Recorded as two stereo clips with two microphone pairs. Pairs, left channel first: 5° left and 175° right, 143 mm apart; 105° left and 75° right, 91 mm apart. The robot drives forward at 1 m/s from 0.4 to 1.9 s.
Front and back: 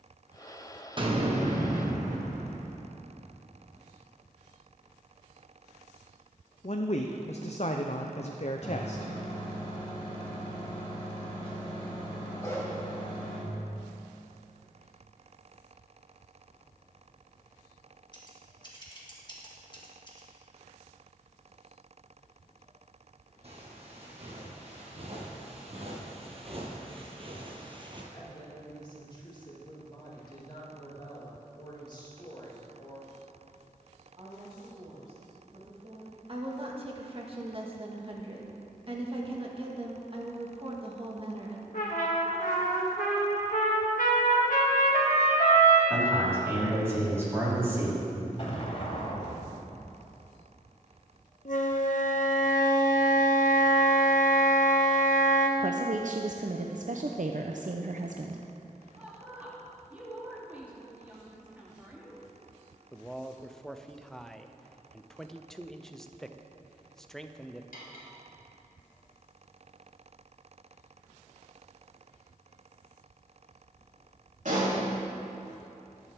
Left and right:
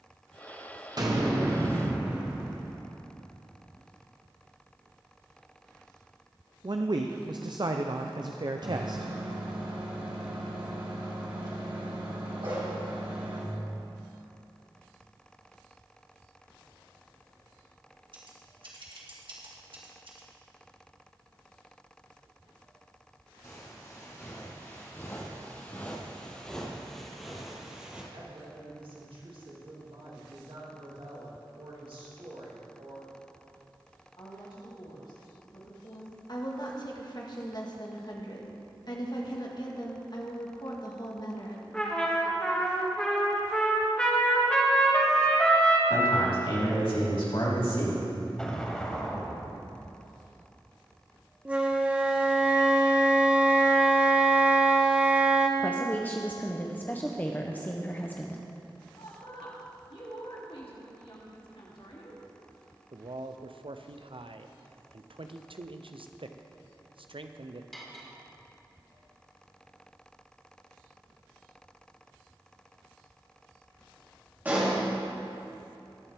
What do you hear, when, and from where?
1.0 s an explosion: 120° right, 1.3 m; by 2.8 s 145° right, 1.9 m
6.6 s a man speaking: 35° right, 0.5 m
8.6 s a microwave: 45° right, 2.5 m
12.4 s a dog barking: 60° right, 3.5 m
18.1 s scissors: 50° right, 1.7 m
23.4 s footsteps: 155° left, 3 m; by 28.0 s 145° right, 1.9 m
28.1 s a woman speaking: 50° right, 2.5 m
34.2 s a woman speaking: 135° left, 3 m
36.3 s a woman speaking: 140° left, 1.6 m
41.7 s a trumpet: 25° left, 1.8 m
45.9 s a man speaking: 115° left, 4 m
48.4 s an explosion: 25° left, 1.8 m
51.5 s a flute: straight ahead, 0.9 m
55.6 s a woman speaking: 170° left, 0.6 m
59.0 s a woman speaking: 110° left, 3 m
62.9 s a man speaking: 80° right, 0.6 m
67.7 s cutlery clinking: 15° left, 2.5 m
74.5 s a pop: 145° right, 3.5 m